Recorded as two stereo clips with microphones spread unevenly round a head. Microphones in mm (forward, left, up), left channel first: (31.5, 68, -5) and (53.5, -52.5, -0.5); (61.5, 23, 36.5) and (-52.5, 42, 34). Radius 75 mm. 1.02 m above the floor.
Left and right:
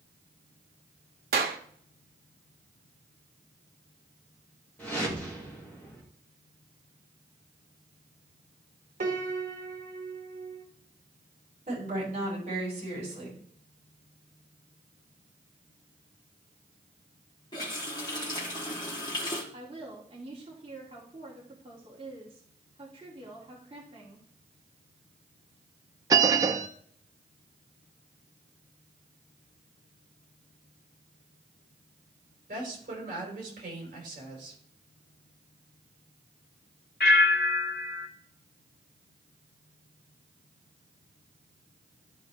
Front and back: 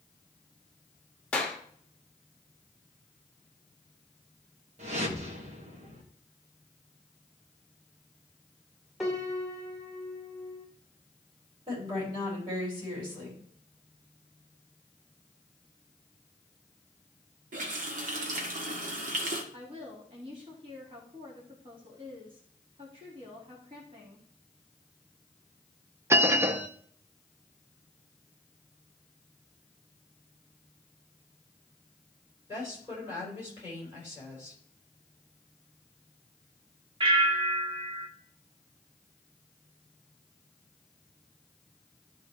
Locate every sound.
1.3 s a clap: 90° right, 1.0 m
4.8 s a whoosh: straight behind, 2.0 m
9.0 s a piano: 100° right, 1.5 m
11.7 s a woman speaking: 135° right, 6 m
17.5 s a running tap: 165° left, 1.5 m
19.5 s a woman speaking: 140° right, 2.5 m
26.1 s a bell: 135° right, 0.5 m
32.5 s a woman speaking: 120° right, 4 m
37.0 s a bell: 125° left, 1.6 m